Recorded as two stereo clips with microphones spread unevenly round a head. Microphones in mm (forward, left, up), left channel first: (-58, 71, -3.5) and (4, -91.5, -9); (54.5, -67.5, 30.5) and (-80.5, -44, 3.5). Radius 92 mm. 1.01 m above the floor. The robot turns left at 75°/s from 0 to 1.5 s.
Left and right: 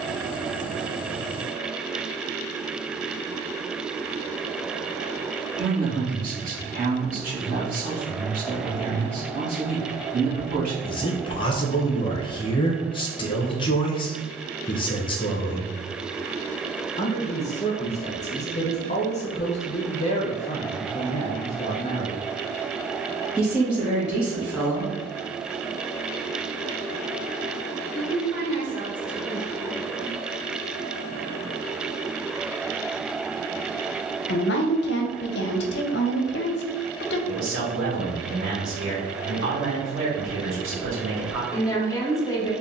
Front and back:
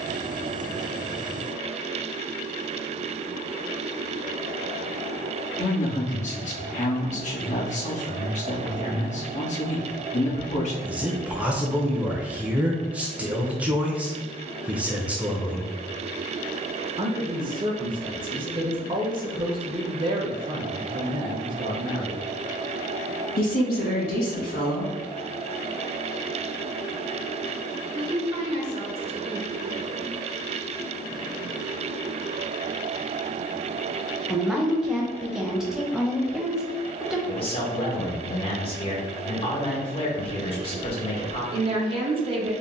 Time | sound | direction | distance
5.6 | a man speaking | 40° right | 1.3 m
10.8 | a man speaking | 130° left | 0.7 m
17.0 | a man speaking | 150° left | 0.7 m
23.4 | a woman speaking | 15° left | 1.9 m
27.9 | a woman speaking | 135° right | 1.4 m
34.3 | a woman speaking | 90° left | 0.5 m
37.3 | a man speaking | 50° right | 1.5 m
41.5 | a woman speaking | straight behind | 1.0 m